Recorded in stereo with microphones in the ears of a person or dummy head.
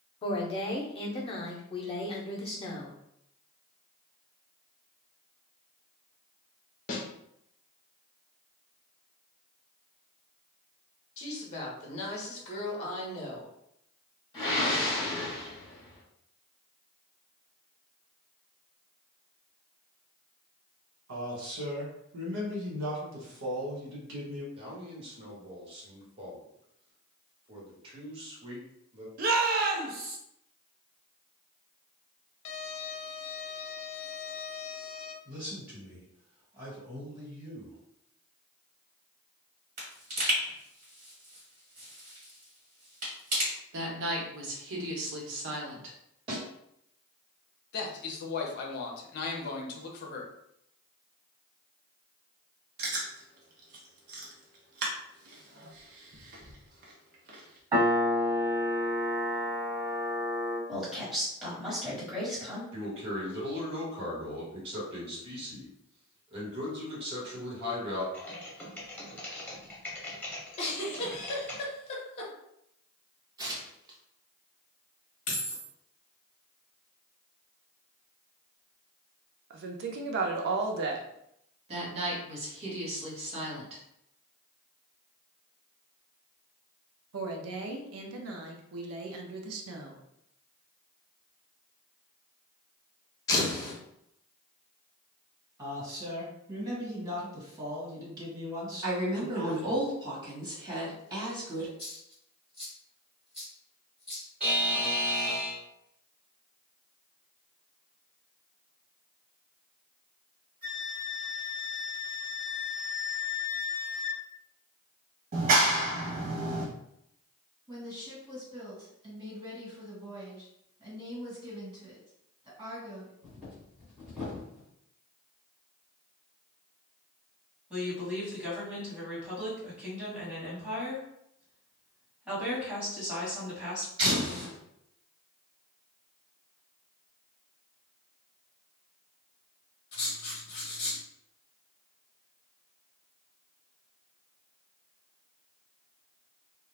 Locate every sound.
0.2 s a woman speaking: 35° left (ahead or behind), 0.6 m
6.9 s a snare drum: 45° left (ahead or behind), 0.8 m
11.2 s a woman speaking: 40° left (ahead or behind), 0.9 m
14.3 s a whoosh: 25° left (ahead or behind), 1.5 m
21.1 s a man speaking: 75° right (ahead or behind), 1.2 m
24.6 s a man speaking: 30° right (ahead or behind), 1.3 m
29.2 s a shout: 50° right (ahead or behind), 0.6 m
32.5 s a violin: 35° left (ahead or behind), 0.6 m
35.2 s a man speaking: 20° right (ahead or behind), 1.7 m
39.8 s a pop: 50° right (ahead or behind), 1.4 m
43.7 s a woman speaking: 70° right (ahead or behind), 1.0 m
46.3 s a snare drum: 30° right (ahead or behind), 1.3 m
47.7 s a man speaking: 55° left (ahead or behind), 0.7 m
52.8 s chewing: 50° right (ahead or behind), 0.7 m
57.7 s a piano: 25° right (ahead or behind), 1.7 m
60.7 s a woman speaking: 5° right (ahead or behind), 1.4 m
62.7 s a man speaking: 30° right (ahead or behind), 1.5 m
68.1 s typing on a keyboard: 10° left (ahead or behind), 0.7 m
70.6 s a giggle: 35° left (ahead or behind), 1.1 m
73.4 s tearing paper: 20° right (ahead or behind), 0.7 m
75.3 s a dropped coin: 30° left (ahead or behind), 1.0 m
79.5 s a woman speaking: 60° right (ahead or behind), 0.5 m
81.7 s a woman speaking: 35° right (ahead or behind), 1.4 m
87.1 s a woman speaking: 75° right (ahead or behind), 0.5 m
93.3 s a camera shutter: 20° left (ahead or behind), 0.7 m
95.6 s a man speaking: 20° right (ahead or behind), 1.8 m
98.8 s a woman speaking: 20° right (ahead or behind), 1.7 m
101.8 s a dropped coin: centre (ahead or behind), 1.3 m
104.4 s a buzzer: 5° right (ahead or behind), 1.4 m
110.6 s a flute: 20° right (ahead or behind), 1.7 m
115.3 s a clap: 45° right (ahead or behind), 0.8 m
117.7 s a woman speaking: 25° right (ahead or behind), 1.7 m
123.2 s breathing: 5° right (ahead or behind), 1.8 m
127.7 s a woman speaking: 10° right (ahead or behind), 1.5 m
134.0 s a camera shutter: 30° right (ahead or behind), 1.5 m
139.9 s writing: 35° left (ahead or behind), 1.2 m